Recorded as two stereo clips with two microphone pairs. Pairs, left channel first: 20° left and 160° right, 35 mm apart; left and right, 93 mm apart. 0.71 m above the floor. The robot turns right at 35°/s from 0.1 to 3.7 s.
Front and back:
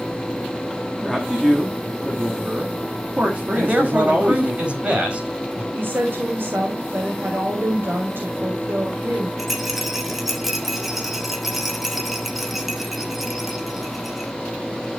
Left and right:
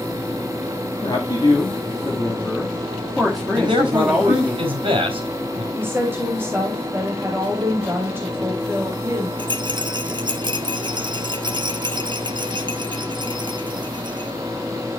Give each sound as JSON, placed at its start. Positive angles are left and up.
{"t": 1.0, "sound": "a man speaking", "azimuth_deg": 100, "distance_m": 1.7}
{"t": 3.5, "sound": "a man speaking", "azimuth_deg": -115, "distance_m": 4.0}
{"t": 5.7, "sound": "a woman speaking", "azimuth_deg": -160, "distance_m": 3.0}
{"t": 9.4, "sound": "a rattle", "azimuth_deg": -80, "distance_m": 1.1}